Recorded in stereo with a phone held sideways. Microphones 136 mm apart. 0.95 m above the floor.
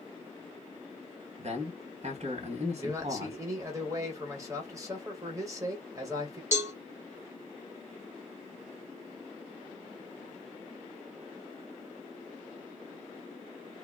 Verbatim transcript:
Then, after an innocent pause... Do not see any other way for myself to suffer for his sake, as I feel...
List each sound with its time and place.
1.4 s a man speaking: 50° right (ahead or behind), 1.4 m
2.8 s a man speaking: 25° right (ahead or behind), 1.3 m
6.5 s a cowbell: 20° right (ahead or behind), 1.1 m